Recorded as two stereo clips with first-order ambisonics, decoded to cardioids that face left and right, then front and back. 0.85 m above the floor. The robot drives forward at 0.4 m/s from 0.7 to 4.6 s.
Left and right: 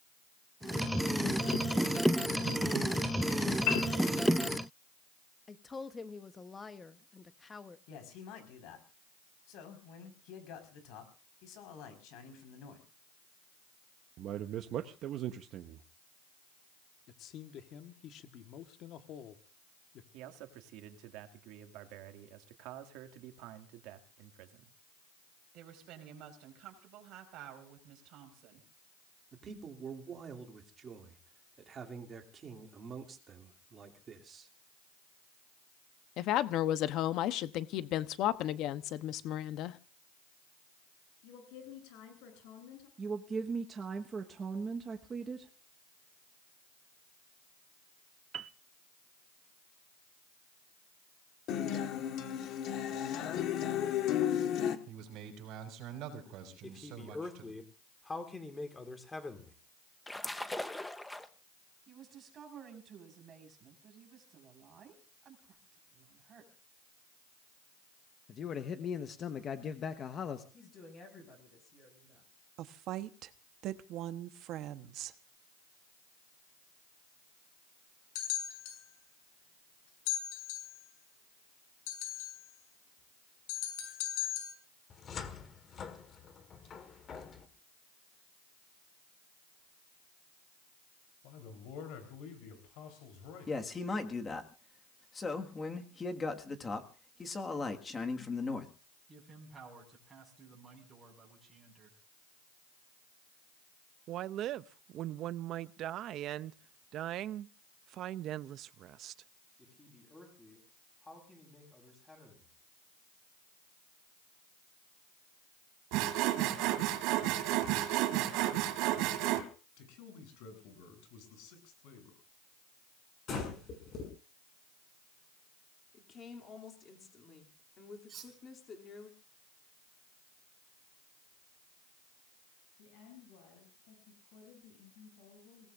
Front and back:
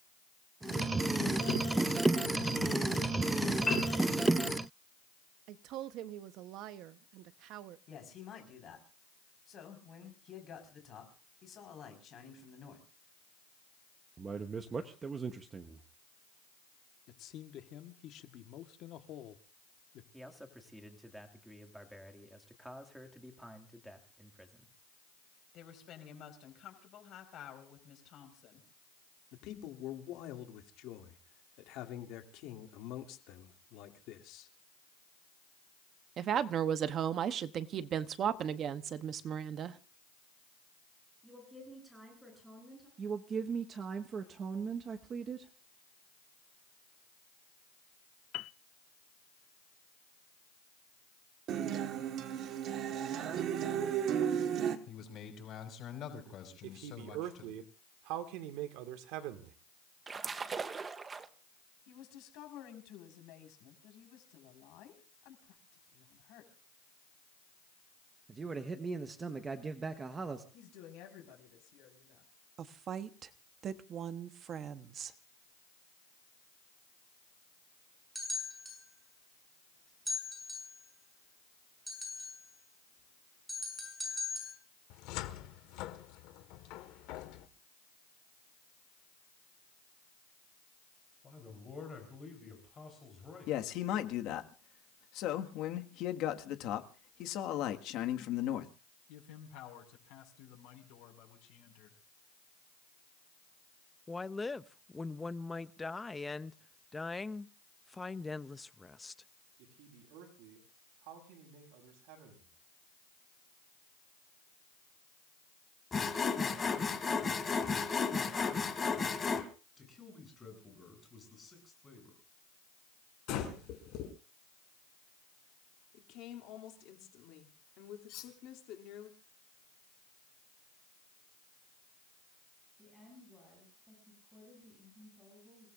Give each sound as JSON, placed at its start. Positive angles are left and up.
{"t": 3.7, "sound": "a piano", "azimuth_deg": 80, "distance_m": 4.0}
{"t": 5.5, "sound": "a woman speaking", "azimuth_deg": 165, "distance_m": 0.9}
{"t": 7.9, "sound": "a man speaking", "azimuth_deg": 60, "distance_m": 5.0}
{"t": 14.2, "sound": "a man speaking", "azimuth_deg": -120, "distance_m": 0.9}
{"t": 17.1, "sound": "a man speaking", "azimuth_deg": 45, "distance_m": 1.4}
{"t": 20.1, "sound": "a man speaking", "azimuth_deg": -95, "distance_m": 2.0}
{"t": 25.5, "sound": "a woman speaking", "azimuth_deg": -50, "distance_m": 5.0}
{"t": 29.3, "sound": "a man speaking", "azimuth_deg": -25, "distance_m": 2.5}
{"t": 36.2, "sound": "a woman speaking", "azimuth_deg": 125, "distance_m": 0.9}
{"t": 41.2, "sound": "a woman speaking", "azimuth_deg": 95, "distance_m": 9.0}
{"t": 43.0, "sound": "a woman speaking", "azimuth_deg": -145, "distance_m": 1.1}
{"t": 48.3, "sound": "a piano", "azimuth_deg": -35, "distance_m": 0.6}
{"t": 51.5, "sound": "a guitar", "azimuth_deg": 135, "distance_m": 1.5}
{"t": 54.9, "sound": "a man speaking", "azimuth_deg": -55, "distance_m": 6.0}
{"t": 56.6, "sound": "a man speaking", "azimuth_deg": 170, "distance_m": 2.0}
{"t": 60.1, "sound": "a splash", "azimuth_deg": 165, "distance_m": 0.8}
{"t": 61.9, "sound": "a woman speaking", "azimuth_deg": -25, "distance_m": 5.0}
{"t": 68.3, "sound": "a man speaking", "azimuth_deg": 125, "distance_m": 1.0}
{"t": 70.5, "sound": "a woman speaking", "azimuth_deg": 30, "distance_m": 7.0}
{"t": 72.6, "sound": "a woman speaking", "azimuth_deg": -125, "distance_m": 1.0}
{"t": 78.2, "sound": "a bell", "azimuth_deg": 100, "distance_m": 7.0}
{"t": 84.9, "sound": "a cupboard door", "azimuth_deg": 25, "distance_m": 1.7}
{"t": 91.2, "sound": "a man speaking", "azimuth_deg": 70, "distance_m": 4.0}
{"t": 93.5, "sound": "a man speaking", "azimuth_deg": 20, "distance_m": 1.6}
{"t": 99.1, "sound": "a man speaking", "azimuth_deg": -15, "distance_m": 5.5}
{"t": 104.1, "sound": "a woman speaking", "azimuth_deg": -80, "distance_m": 0.5}
{"t": 109.6, "sound": "a man speaking", "azimuth_deg": 170, "distance_m": 7.0}
{"t": 115.9, "sound": "sawing", "azimuth_deg": -75, "distance_m": 2.5}
{"t": 119.8, "sound": "a man speaking", "azimuth_deg": 75, "distance_m": 8.0}
{"t": 123.3, "sound": "breathing", "azimuth_deg": 35, "distance_m": 7.0}
{"t": 125.9, "sound": "a woman speaking", "azimuth_deg": 30, "distance_m": 2.5}
{"t": 128.1, "sound": "cutlery clinking", "azimuth_deg": -30, "distance_m": 5.0}
{"t": 132.8, "sound": "a woman speaking", "azimuth_deg": 95, "distance_m": 8.0}